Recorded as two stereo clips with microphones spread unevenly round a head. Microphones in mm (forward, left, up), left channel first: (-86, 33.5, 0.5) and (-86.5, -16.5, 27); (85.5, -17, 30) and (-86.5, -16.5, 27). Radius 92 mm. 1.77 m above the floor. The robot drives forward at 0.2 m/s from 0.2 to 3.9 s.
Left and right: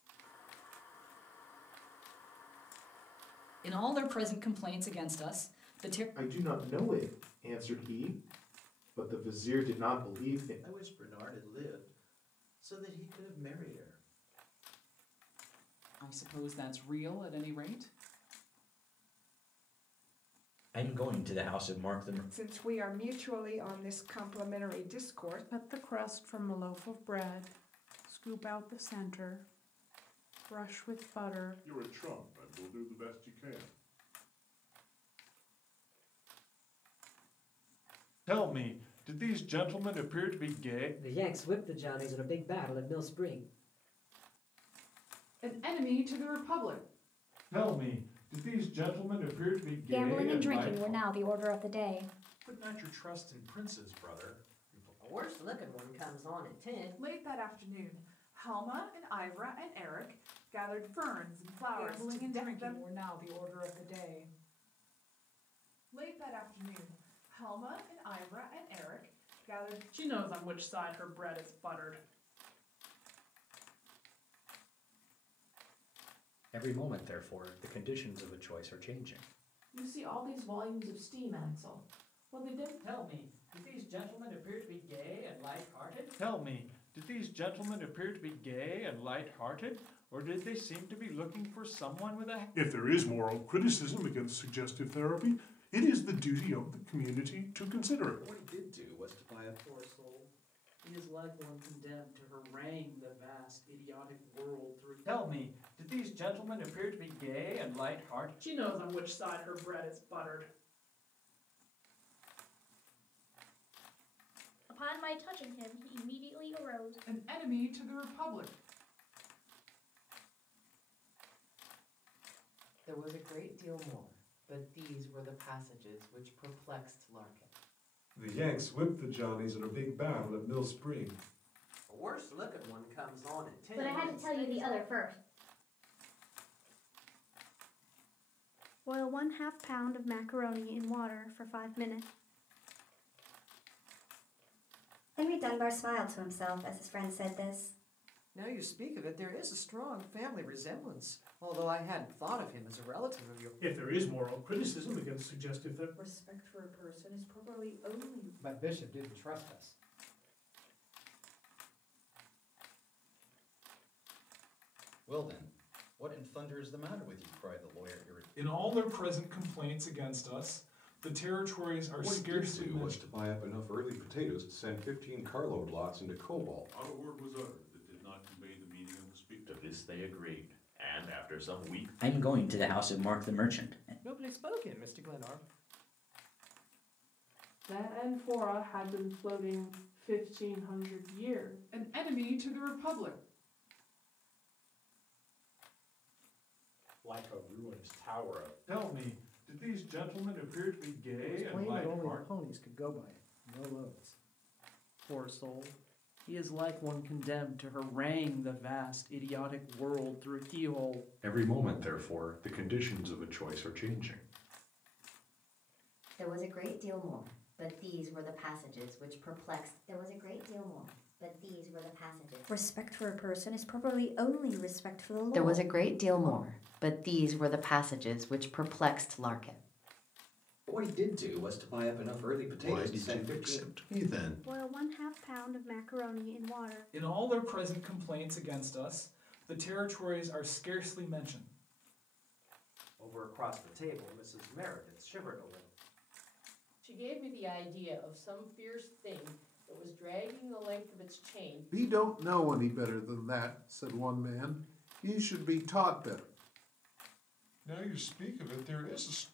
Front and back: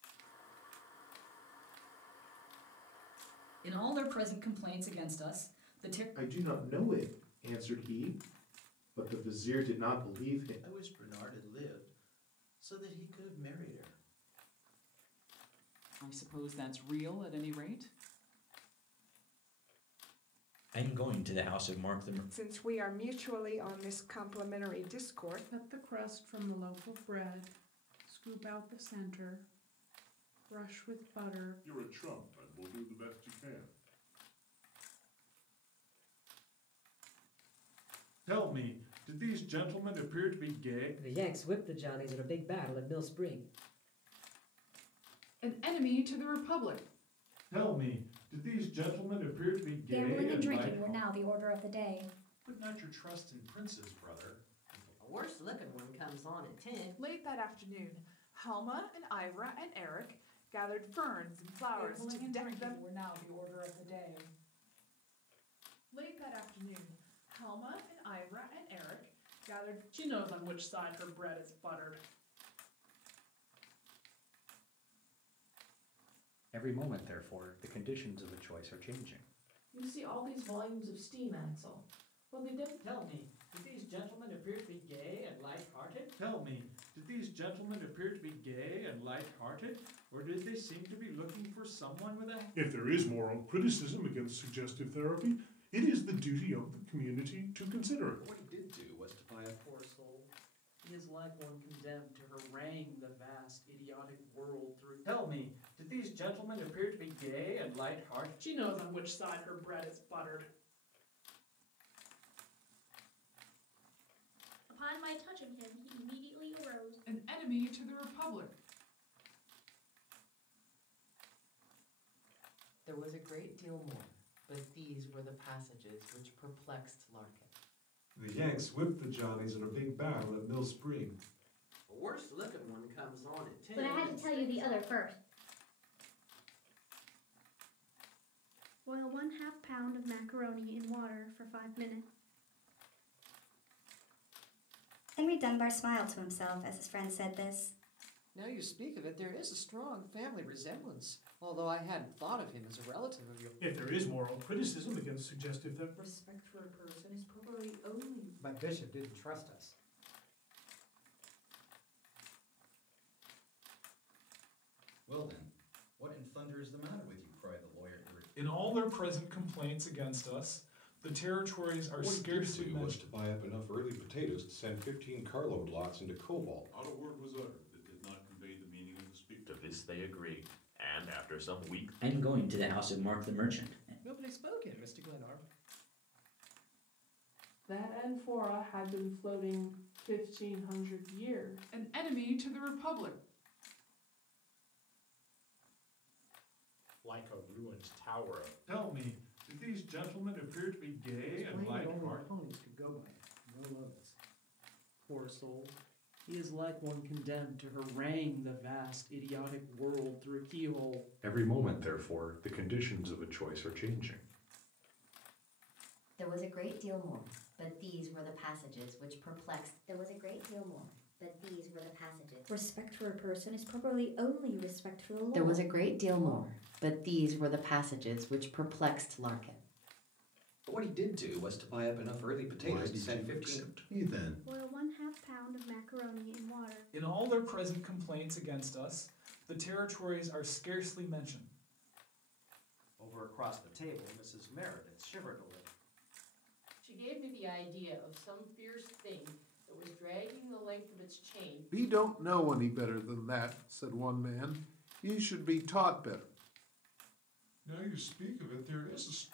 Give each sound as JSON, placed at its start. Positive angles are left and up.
{"t": 3.6, "sound": "a man speaking", "azimuth_deg": -165, "distance_m": 0.9}
{"t": 6.2, "sound": "a man speaking", "azimuth_deg": -55, "distance_m": 2.5}
{"t": 10.6, "sound": "a man speaking", "azimuth_deg": -65, "distance_m": 1.5}
{"t": 16.0, "sound": "a woman speaking", "azimuth_deg": 85, "distance_m": 0.7}
{"t": 20.7, "sound": "a man speaking", "azimuth_deg": -25, "distance_m": 0.6}
{"t": 22.3, "sound": "a woman speaking", "azimuth_deg": -85, "distance_m": 0.6}
{"t": 25.5, "sound": "a woman speaking", "azimuth_deg": 135, "distance_m": 0.5}
{"t": 31.6, "sound": "a man speaking", "azimuth_deg": -100, "distance_m": 1.4}
{"t": 38.3, "sound": "a man speaking", "azimuth_deg": 180, "distance_m": 0.9}
{"t": 41.0, "sound": "a man speaking", "azimuth_deg": 85, "distance_m": 0.5}
{"t": 45.4, "sound": "a woman speaking", "azimuth_deg": -45, "distance_m": 0.7}
{"t": 47.5, "sound": "a man speaking", "azimuth_deg": -105, "distance_m": 2.0}
{"t": 49.9, "sound": "a woman speaking", "azimuth_deg": -140, "distance_m": 0.8}
{"t": 52.5, "sound": "a man speaking", "azimuth_deg": -115, "distance_m": 1.6}
{"t": 55.0, "sound": "a woman speaking", "azimuth_deg": -55, "distance_m": 1.3}
{"t": 57.0, "sound": "a woman speaking", "azimuth_deg": -70, "distance_m": 0.7}
{"t": 61.8, "sound": "a woman speaking", "azimuth_deg": -75, "distance_m": 2.5}
{"t": 65.9, "sound": "a woman speaking", "azimuth_deg": -50, "distance_m": 2.0}
{"t": 69.9, "sound": "a woman speaking", "azimuth_deg": -120, "distance_m": 1.0}
{"t": 76.5, "sound": "a man speaking", "azimuth_deg": 80, "distance_m": 0.5}
{"t": 79.7, "sound": "a woman speaking", "azimuth_deg": -75, "distance_m": 1.9}
{"t": 82.8, "sound": "a man speaking", "azimuth_deg": -60, "distance_m": 1.9}
{"t": 86.2, "sound": "a man speaking", "azimuth_deg": 170, "distance_m": 0.8}
{"t": 92.5, "sound": "a man speaking", "azimuth_deg": 140, "distance_m": 0.8}
{"t": 98.2, "sound": "a man speaking", "azimuth_deg": -100, "distance_m": 1.1}
{"t": 99.7, "sound": "a woman speaking", "azimuth_deg": -70, "distance_m": 1.7}
{"t": 105.0, "sound": "a man speaking", "azimuth_deg": -70, "distance_m": 2.5}
{"t": 108.4, "sound": "a woman speaking", "azimuth_deg": -55, "distance_m": 2.5}
{"t": 114.7, "sound": "a woman speaking", "azimuth_deg": 155, "distance_m": 1.2}
{"t": 117.1, "sound": "a woman speaking", "azimuth_deg": -55, "distance_m": 1.6}
{"t": 122.9, "sound": "a woman speaking", "azimuth_deg": -60, "distance_m": 1.3}
{"t": 128.2, "sound": "a man speaking", "azimuth_deg": -110, "distance_m": 1.7}
{"t": 131.9, "sound": "a woman speaking", "azimuth_deg": -55, "distance_m": 2.5}
{"t": 133.8, "sound": "a woman speaking", "azimuth_deg": -45, "distance_m": 0.6}
{"t": 138.9, "sound": "a woman speaking", "azimuth_deg": 140, "distance_m": 0.6}
{"t": 145.2, "sound": "a woman speaking", "azimuth_deg": -50, "distance_m": 0.9}
{"t": 148.3, "sound": "a man speaking", "azimuth_deg": -115, "distance_m": 0.7}
{"t": 153.6, "sound": "a man speaking", "azimuth_deg": -65, "distance_m": 1.9}
{"t": 156.0, "sound": "a woman speaking", "azimuth_deg": -65, "distance_m": 2.5}
{"t": 158.4, "sound": "a man speaking", "azimuth_deg": -75, "distance_m": 0.9}
{"t": 165.1, "sound": "a man speaking", "azimuth_deg": -160, "distance_m": 1.3}
{"t": 168.4, "sound": "a man speaking", "azimuth_deg": -80, "distance_m": 1.3}
{"t": 172.0, "sound": "a man speaking", "azimuth_deg": -50, "distance_m": 2.5}
{"t": 176.7, "sound": "a man speaking", "azimuth_deg": -65, "distance_m": 2.0}
{"t": 179.5, "sound": "a man speaking", "azimuth_deg": -75, "distance_m": 0.9}
{"t": 182.0, "sound": "a man speaking", "azimuth_deg": 135, "distance_m": 0.5}
{"t": 184.0, "sound": "a man speaking", "azimuth_deg": -145, "distance_m": 0.7}
{"t": 187.7, "sound": "a woman speaking", "azimuth_deg": -55, "distance_m": 0.9}
{"t": 191.7, "sound": "a woman speaking", "azimuth_deg": -85, "distance_m": 1.7}
{"t": 197.0, "sound": "a man speaking", "azimuth_deg": -70, "distance_m": 1.0}
{"t": 198.7, "sound": "a man speaking", "azimuth_deg": -90, "distance_m": 3.0}
{"t": 201.2, "sound": "a man speaking", "azimuth_deg": 150, "distance_m": 0.5}
{"t": 205.1, "sound": "a woman speaking", "azimuth_deg": 165, "distance_m": 0.6}
{"t": 211.2, "sound": "a man speaking", "azimuth_deg": -100, "distance_m": 0.8}
{"t": 216.2, "sound": "a woman speaking", "azimuth_deg": -60, "distance_m": 1.6}
{"t": 219.9, "sound": "a woman speaking", "azimuth_deg": -55, "distance_m": 2.5}
{"t": 222.5, "sound": "a woman speaking", "azimuth_deg": 130, "distance_m": 0.6}
{"t": 225.3, "sound": "a woman speaking", "azimuth_deg": -170, "distance_m": 0.6}
{"t": 230.7, "sound": "a man speaking", "azimuth_deg": -85, "distance_m": 1.8}
{"t": 232.6, "sound": "a man speaking", "azimuth_deg": -155, "distance_m": 1.0}
{"t": 234.4, "sound": "a woman speaking", "azimuth_deg": -170, "distance_m": 0.9}
{"t": 236.9, "sound": "a man speaking", "azimuth_deg": -105, "distance_m": 1.1}
{"t": 243.0, "sound": "a man speaking", "azimuth_deg": -60, "distance_m": 1.5}
{"t": 246.8, "sound": "a woman speaking", "azimuth_deg": -80, "distance_m": 2.0}
{"t": 251.7, "sound": "a man speaking", "azimuth_deg": -100, "distance_m": 0.5}
{"t": 257.6, "sound": "a man speaking", "azimuth_deg": 175, "distance_m": 1.6}